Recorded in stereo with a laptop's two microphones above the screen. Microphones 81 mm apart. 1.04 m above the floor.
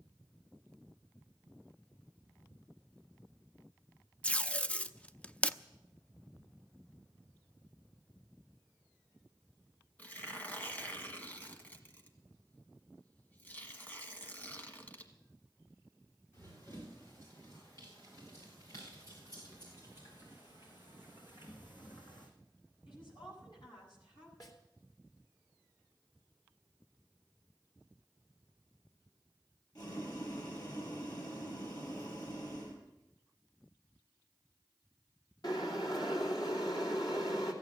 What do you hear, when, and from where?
4.2 s tape being pulled: 15° left (ahead or behind), 0.5 m
10.0 s tearing paper: 20° left (ahead or behind), 1.4 m
16.3 s running footsteps: 40° left (ahead or behind), 7.5 m; by 22.3 s 70° left (ahead or behind), 3 m
22.9 s a woman speaking: 90° left, 7.5 m
24.4 s a snare drum: 55° left (ahead or behind), 2.5 m
29.8 s boiling: 50° left (ahead or behind), 6 m
35.4 s boiling: 70° left (ahead or behind), 2.5 m